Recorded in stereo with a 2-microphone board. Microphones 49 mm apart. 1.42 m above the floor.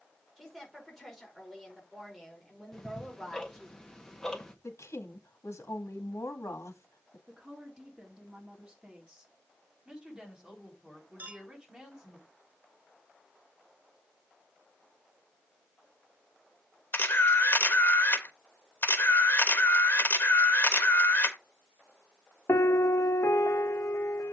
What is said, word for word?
She sent for Patricia early in the forenoon, and when the girl arrived, she... The king was only more wroth, but the color deepened in my mother's face. Mister Dennis Oglethorpe would be a rich man's...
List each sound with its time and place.
0.4 s a woman speaking: 5° left (ahead or behind), 5 m
2.7 s ticking: 15° left (ahead or behind), 1.7 m
4.6 s a woman speaking: 75° left (ahead or behind), 2 m
7.3 s a woman speaking: 15° right (ahead or behind), 2.0 m
9.8 s a woman speaking: 15° right (ahead or behind), 4.5 m
11.2 s a clink: 30° right (ahead or behind), 0.8 m
16.9 s a camera shutter: 50° left (ahead or behind), 1.1 m
22.5 s a piano: 70° left (ahead or behind), 0.7 m